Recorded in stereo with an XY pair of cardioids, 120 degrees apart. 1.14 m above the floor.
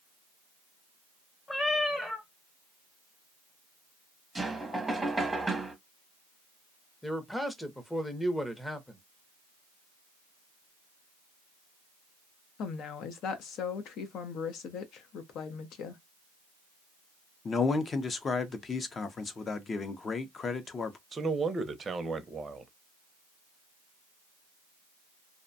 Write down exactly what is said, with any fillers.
They were past it before they knew what had happened. Come now, is that so, Trifon Borisovich? Replied Mitya. No one can describe the peace conference without giving great credit to our... So no wonder the town went wild.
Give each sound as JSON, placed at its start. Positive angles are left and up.
{"t": 1.5, "sound": "a cat meowing", "azimuth_deg": 25, "distance_m": 1.1}
{"t": 4.3, "sound": "knocking", "azimuth_deg": -5, "distance_m": 0.8}
{"t": 7.0, "sound": "a man speaking", "azimuth_deg": 10, "distance_m": 0.7}
{"t": 12.6, "sound": "a woman speaking", "azimuth_deg": 70, "distance_m": 0.6}
{"t": 17.4, "sound": "a man speaking", "azimuth_deg": 35, "distance_m": 0.6}
{"t": 21.1, "sound": "a man speaking", "azimuth_deg": -30, "distance_m": 0.5}